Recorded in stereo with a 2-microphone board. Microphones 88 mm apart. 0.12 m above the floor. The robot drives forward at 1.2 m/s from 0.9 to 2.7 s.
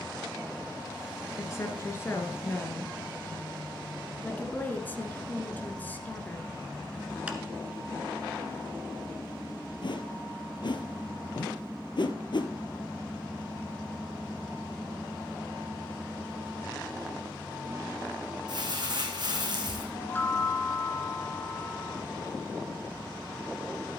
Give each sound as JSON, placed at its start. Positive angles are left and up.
{"t": 1.4, "sound": "a woman speaking", "side_deg": 35, "distance_m": 1.5}
{"t": 4.2, "sound": "a woman speaking", "side_deg": 20, "distance_m": 1.3}
{"t": 7.3, "sound": "a clap", "side_deg": -15, "distance_m": 1.4}
{"t": 9.8, "sound": "a whoosh", "side_deg": 65, "distance_m": 1.0}
{"t": 18.5, "sound": "crumpling", "side_deg": -55, "distance_m": 4.0}
{"t": 19.9, "sound": "a chime", "side_deg": 25, "distance_m": 0.5}